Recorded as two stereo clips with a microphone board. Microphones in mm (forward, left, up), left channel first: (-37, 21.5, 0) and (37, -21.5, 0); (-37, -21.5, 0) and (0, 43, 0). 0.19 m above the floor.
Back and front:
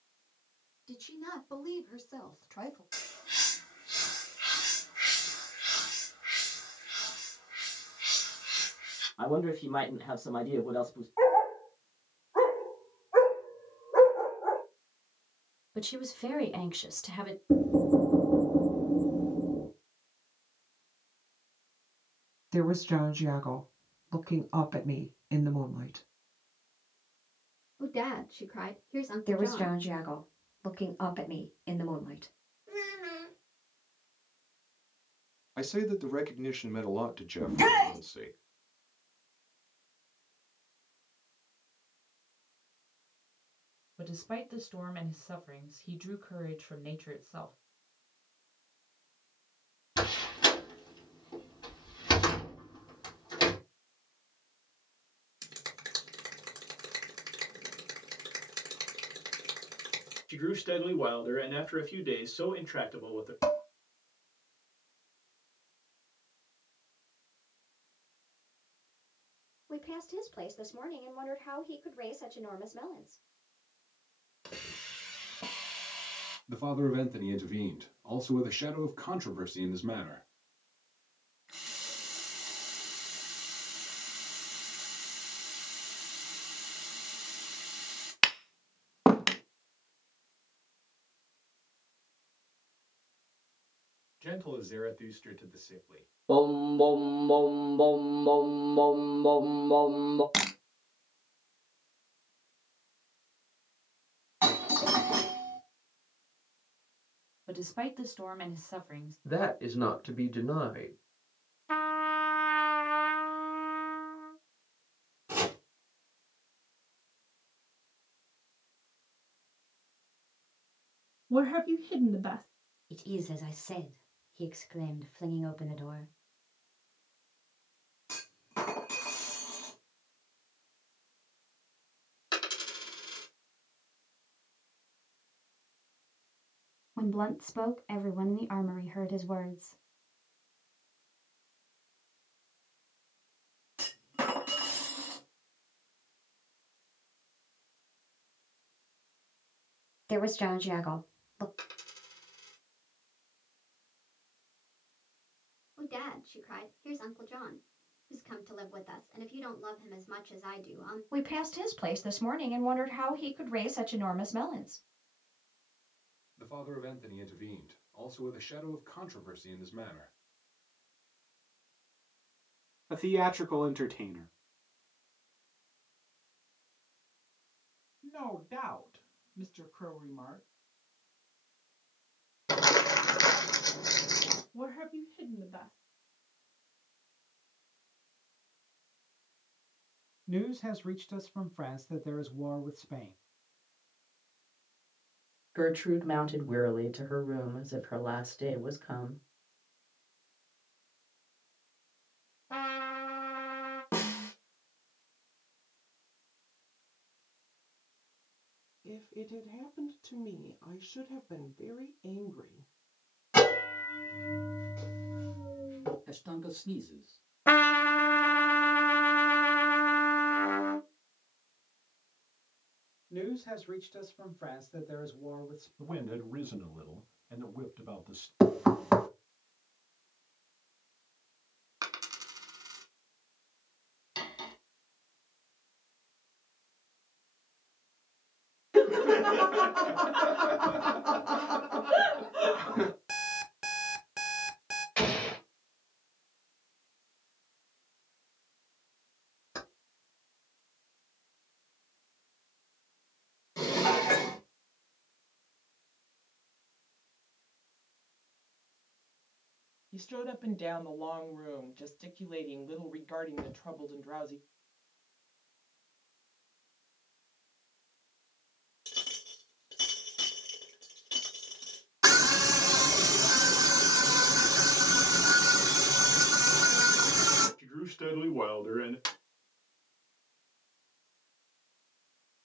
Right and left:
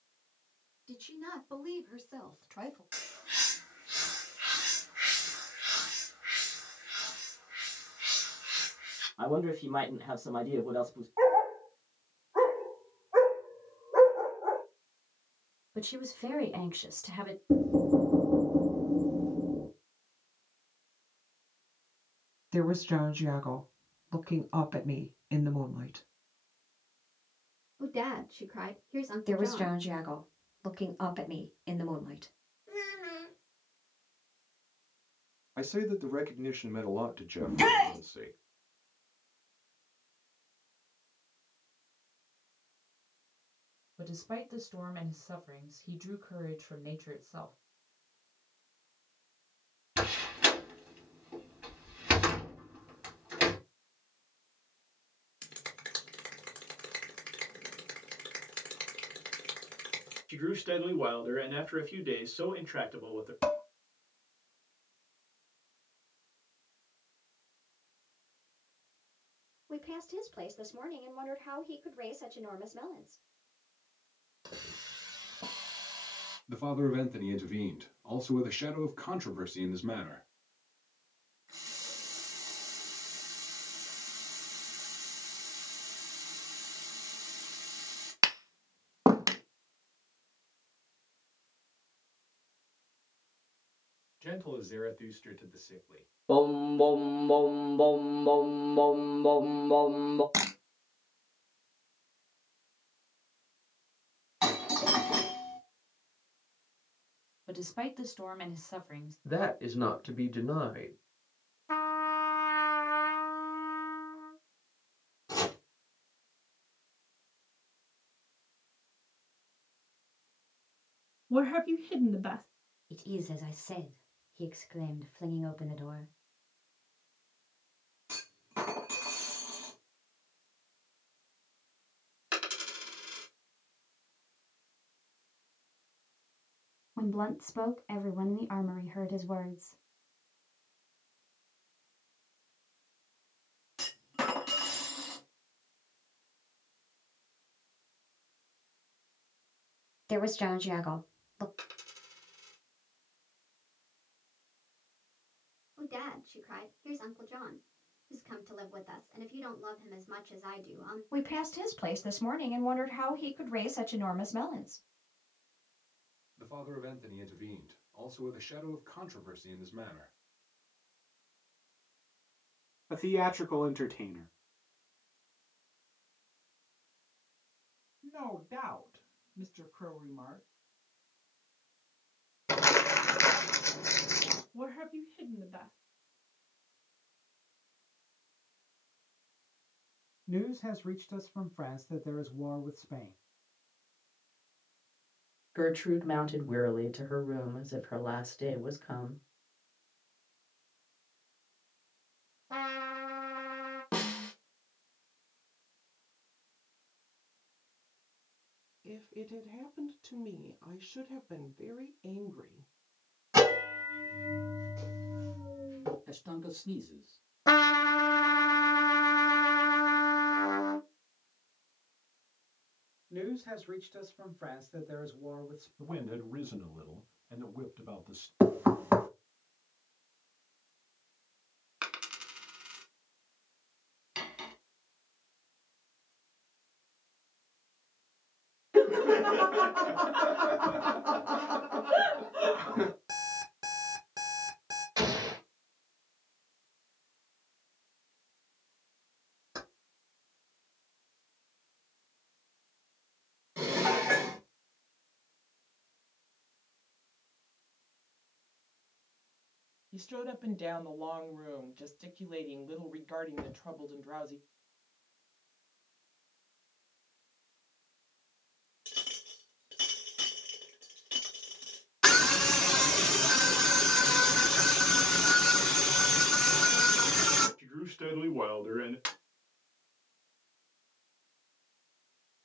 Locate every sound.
0.9 s a woman speaking: 115° left, 2.5 m; by 2.8 s 140° left, 1.6 m
2.9 s a bird: 120° left, 2.5 m
9.2 s a man speaking: 85° left, 2 m
11.2 s a dog barking: 95° left, 2.5 m
15.8 s a woman speaking: 55° left, 1.6 m
17.5 s knocking: 90° left, 2.5 m
22.5 s a woman speaking: 10° left, 1.4 m
27.8 s a woman speaking: 95° left, 2.5 m
29.3 s a woman speaking: 135° left, 1.0 m
32.7 s a child speaking: 80° right, 1.7 m
35.6 s a man speaking: 65° left, 1.1 m
37.4 s a shout: 25° right, 2 m
44.0 s a woman speaking: 50° left, 1.4 m
50.0 s a door slam: 125° left, 2.5 m
55.4 s a finger snap: 50° right, 1.9 m
60.3 s a man speaking: 110° left, 2.5 m
63.4 s dishes clattering: 175° left, 1.1 m
69.7 s a woman speaking: 100° left, 2.5 m
74.5 s a hiss: 70° left, 1.2 m
76.5 s a man speaking: 25° right, 1.3 m
81.5 s a running tap: 60° left, 1.4 m
88.2 s tapping: 65° left, 0.5 m
94.2 s a man speaking: 70° right, 1.8 m
96.3 s singing: 45° right, 1.0 m
100.3 s a camera shutter: 60° left, 0.7 m
104.4 s a doorbell: 5° right, 2.5 m
107.5 s a woman speaking: 50° right, 1.4 m
109.2 s a woman speaking: 170° right, 1.2 m
111.7 s a trumpet: 140° right, 0.6 m
115.3 s chopping: 90° right, 1.7 m
121.3 s a woman speaking: 20° right, 1.8 m
122.9 s a woman speaking: 150° right, 1.0 m
128.1 s a clunk: 105° left, 1.7 m
132.3 s a dropped coin: 125° left, 2.5 m
137.0 s a woman speaking: 150° right, 1.2 m
143.8 s a clunk: 25° right, 1.4 m
150.1 s a woman speaking: 175° right, 1.2 m
151.6 s a dropped coin: 105° left, 2.5 m
155.8 s a woman speaking: 90° left, 2 m
161.1 s a woman speaking: 100° right, 1.4 m
166.4 s a man speaking: 100° left, 2.5 m
172.9 s a man speaking: 90° right, 1.9 m
178.0 s a woman speaking: 65° left, 1.9 m
182.5 s crumpling: 170° right, 0.6 m
184.5 s a woman speaking: 140° left, 1.9 m
190.3 s a man speaking: 120° right, 1.3 m
195.6 s a woman speaking: 75° right, 1.5 m
202.5 s a trumpet: 90° left, 2 m
203.9 s a snare drum: straight behind, 0.9 m
208.8 s a woman speaking: 135° left, 2 m
213.3 s a bell: 95° left, 2.5 m
216.1 s a man speaking: 30° left, 1.0 m
217.5 s a trumpet: 145° right, 0.7 m
223.1 s a man speaking: 120° left, 2.5 m
225.8 s a man speaking: 20° left, 1.4 m
228.4 s knocking: 50° left, 0.7 m
231.8 s a dropped coin: 10° right, 0.8 m
234.2 s cutlery clinking: 135° left, 1.9 m
238.7 s laughter: 40° left, 1.0 m
243.1 s an alarm clock: 55° left, 1.1 m
245.0 s an explosion: 75° left, 1.4 m
249.6 s keys jangling: 95° left, 2 m
253.6 s dishes clattering: 110° left, 2 m
259.9 s a woman speaking: 100° left, 1.0 m
263.4 s a thud: 115° left, 2 m
268.9 s a clink: 120° left, 2 m
272.0 s a scream: 40° right, 1.5 m
277.6 s a man speaking: 110° left, 2.5 m
279.1 s a ringtone: 125° left, 2.0 m